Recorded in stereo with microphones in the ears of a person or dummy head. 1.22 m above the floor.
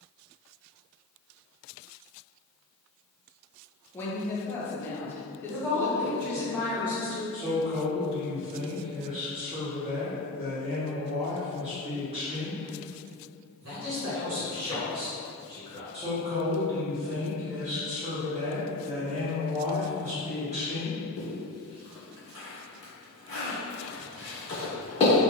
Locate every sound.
3.9 s a woman speaking: 15° left (ahead or behind), 0.6 m
5.5 s a woman speaking: 10° left (ahead or behind), 1.5 m
7.3 s a man speaking: 30° right (ahead or behind), 0.7 m
13.6 s a man speaking: 70° right (ahead or behind), 1.5 m
15.9 s a man speaking: 35° right (ahead or behind), 0.9 m
21.2 s a zipper: 30° left (ahead or behind), 1.3 m